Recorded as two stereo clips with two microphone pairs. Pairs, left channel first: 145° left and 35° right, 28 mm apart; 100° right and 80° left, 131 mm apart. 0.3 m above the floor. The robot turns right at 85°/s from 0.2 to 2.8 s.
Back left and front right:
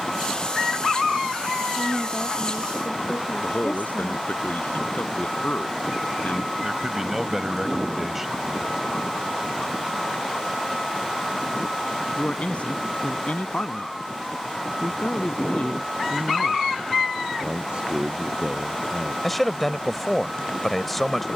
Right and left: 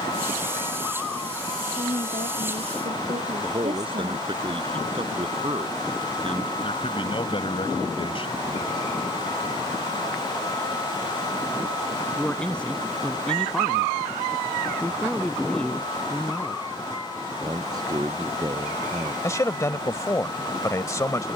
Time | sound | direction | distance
1.6 | a woman speaking | 5° left | ?
3.4 | a man speaking | 125° left | ?
6.6 | a man speaking | 110° right | ?
12.2 | a man speaking | straight behind | ?
17.4 | a man speaking | 20° left | ?
19.2 | a man speaking | 135° right | ?